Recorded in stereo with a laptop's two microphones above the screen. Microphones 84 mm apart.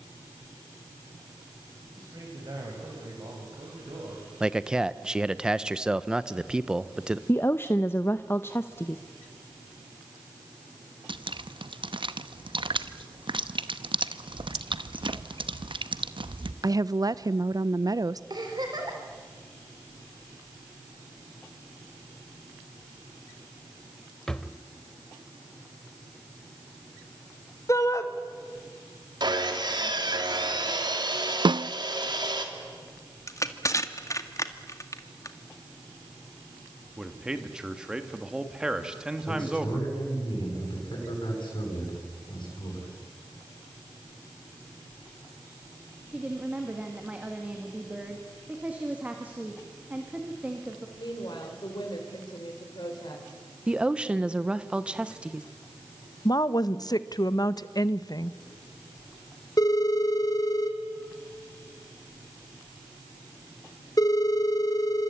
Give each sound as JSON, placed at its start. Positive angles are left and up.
{"t": 1.9, "sound": "a man speaking", "side_deg": -50, "distance_m": 6.0}
{"t": 4.4, "sound": "a man speaking", "side_deg": -10, "distance_m": 1.0}
{"t": 7.3, "sound": "a woman speaking", "side_deg": 30, "distance_m": 0.8}
{"t": 11.1, "sound": "dripping", "side_deg": -80, "distance_m": 0.8}
{"t": 16.6, "sound": "a woman speaking", "side_deg": -50, "distance_m": 0.5}
{"t": 18.3, "sound": "a giggle", "side_deg": -60, "distance_m": 4.0}
{"t": 24.3, "sound": "a drawer", "side_deg": 5, "distance_m": 1.1}
{"t": 27.7, "sound": "a shout", "side_deg": 40, "distance_m": 2.0}
{"t": 29.2, "sound": "sawing", "side_deg": -60, "distance_m": 2.5}
{"t": 31.4, "sound": "a snare drum", "side_deg": -65, "distance_m": 0.5}
{"t": 33.3, "sound": "crushing", "side_deg": 40, "distance_m": 1.6}
{"t": 37.0, "sound": "a man speaking", "side_deg": -10, "distance_m": 1.3}
{"t": 39.3, "sound": "a man speaking", "side_deg": 70, "distance_m": 9.5}
{"t": 46.1, "sound": "a woman speaking", "side_deg": -15, "distance_m": 1.9}
{"t": 51.0, "sound": "a woman speaking", "side_deg": 65, "distance_m": 4.0}
{"t": 53.7, "sound": "a woman speaking", "side_deg": -15, "distance_m": 0.9}
{"t": 56.2, "sound": "a woman speaking", "side_deg": 50, "distance_m": 0.7}
{"t": 59.6, "sound": "a phone ringing", "side_deg": 50, "distance_m": 2.5}